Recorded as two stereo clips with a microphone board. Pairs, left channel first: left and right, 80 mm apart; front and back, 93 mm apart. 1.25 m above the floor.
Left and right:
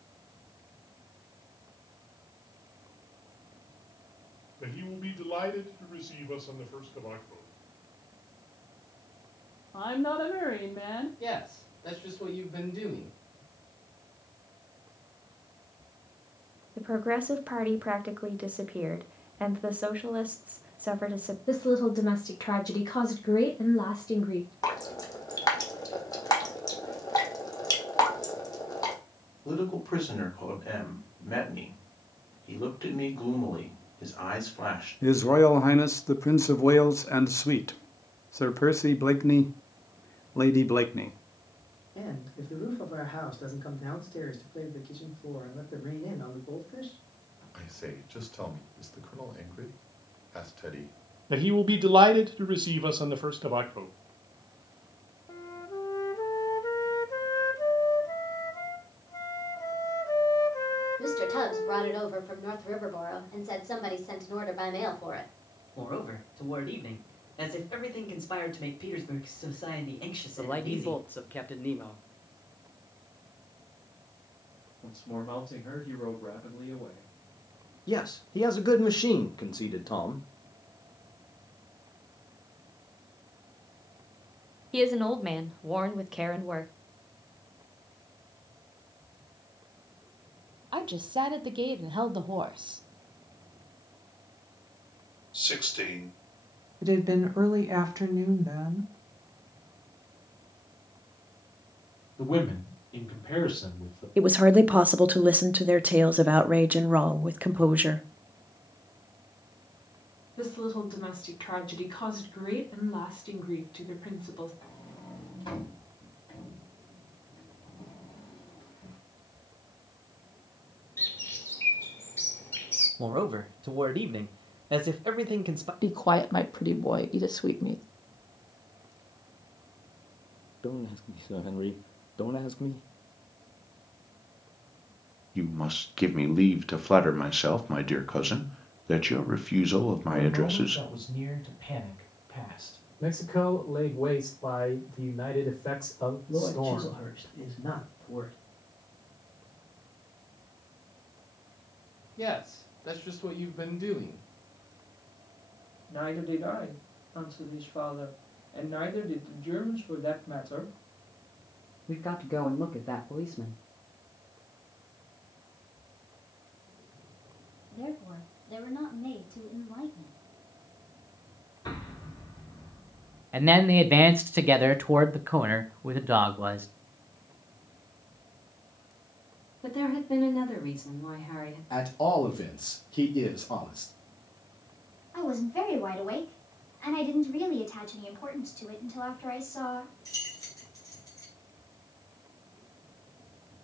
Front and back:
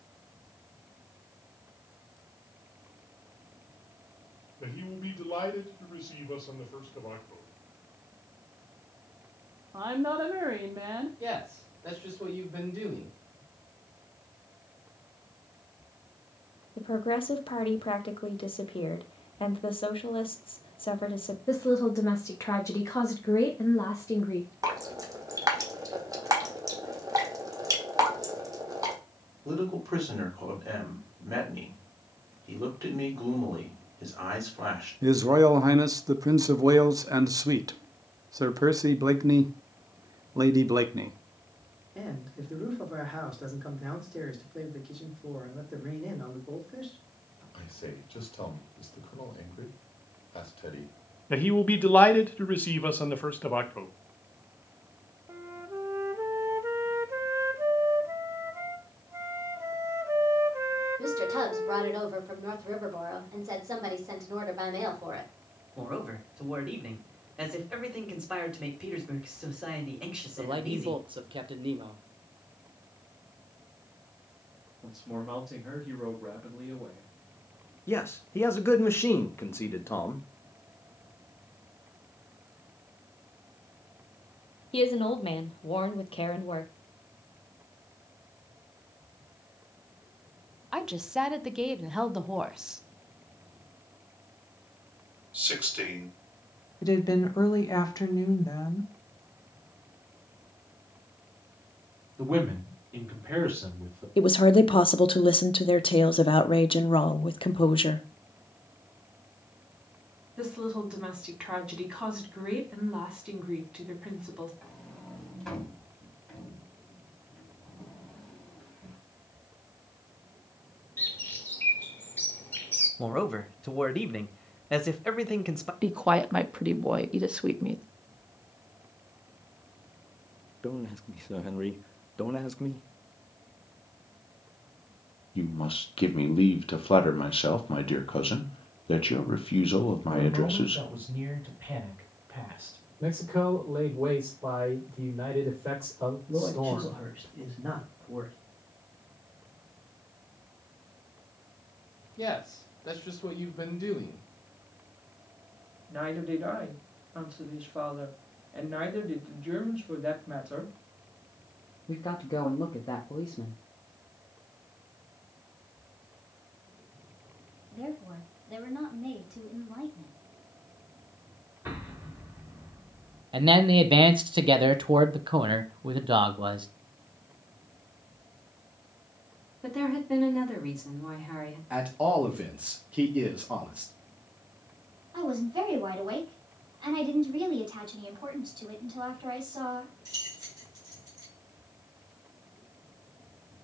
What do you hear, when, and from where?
4.6 s a man speaking: 50° left, 2 m
9.7 s a woman speaking: 125° left, 0.7 m
11.2 s a man speaking: 120° left, 4 m
16.8 s a woman speaking: 15° right, 0.9 m
21.5 s a woman speaking: 55° left, 0.9 m
24.6 s dripping: 130° left, 1.2 m
29.4 s a man speaking: 130° left, 3 m
35.0 s a man speaking: 135° left, 0.6 m
42.0 s a man speaking: 95° left, 2.5 m
47.5 s a man speaking: straight ahead, 1.9 m
51.3 s a man speaking: 70° right, 0.8 m
55.3 s a flute: 125° left, 0.6 m
61.0 s a woman speaking: 130° left, 2.5 m
65.8 s a man speaking: 100° left, 3 m
70.4 s a man speaking: 155° left, 0.9 m
74.8 s a man speaking: 95° left, 1.7 m
77.9 s a man speaking: 60° left, 1.0 m
84.7 s a woman speaking: 5° right, 1.0 m
90.7 s a woman speaking: 95° right, 0.6 m
95.3 s a man speaking: 110° left, 3.5 m
96.8 s a woman speaking: 45° right, 1.1 m
102.2 s a man speaking: 115° left, 2.5 m
104.2 s a woman speaking: 20° right, 0.7 m
110.4 s a woman speaking: 100° left, 3.5 m
114.6 s a sliding door: 85° left, 2.5 m
121.0 s a bird: 55° left, 1.1 m
123.0 s a man speaking: 85° right, 0.6 m
125.8 s a woman speaking: 105° left, 0.5 m
130.6 s a man speaking: 90° left, 0.6 m
135.3 s a man speaking: straight ahead, 0.9 m
140.1 s a man speaking: 115° left, 4.5 m
143.0 s a man speaking: 120° left, 4 m
146.3 s a man speaking: 110° left, 1.5 m
152.2 s a man speaking: 45° left, 1.5 m
155.9 s a woman speaking: 105° left, 2.5 m
161.9 s a man speaking: 40° left, 1.0 m
167.7 s a woman speaking: 100° left, 2 m
171.7 s an explosion: 115° left, 4 m
173.3 s a man speaking: 155° right, 0.6 m
179.6 s a woman speaking: 95° left, 2.5 m
181.7 s a man speaking: 105° left, 1.8 m
185.1 s a woman speaking: 145° left, 3 m
190.1 s keys jangling: 135° left, 3 m